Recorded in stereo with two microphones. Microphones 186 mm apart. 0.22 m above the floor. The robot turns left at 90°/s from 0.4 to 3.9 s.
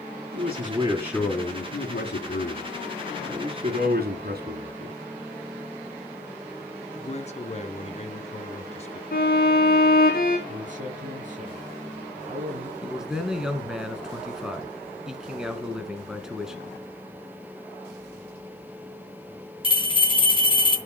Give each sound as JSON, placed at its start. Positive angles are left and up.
{"t": 0.3, "sound": "a man speaking", "azimuth_deg": -125, "distance_m": 3.0}
{"t": 7.0, "sound": "a man speaking", "side_deg": 40, "distance_m": 1.5}
{"t": 9.1, "sound": "a violin", "side_deg": 55, "distance_m": 3.5}
{"t": 10.5, "sound": "a man speaking", "side_deg": -45, "distance_m": 5.0}
{"t": 12.8, "sound": "a man speaking", "side_deg": -5, "distance_m": 2.0}
{"t": 19.6, "sound": "a bell", "side_deg": -30, "distance_m": 2.0}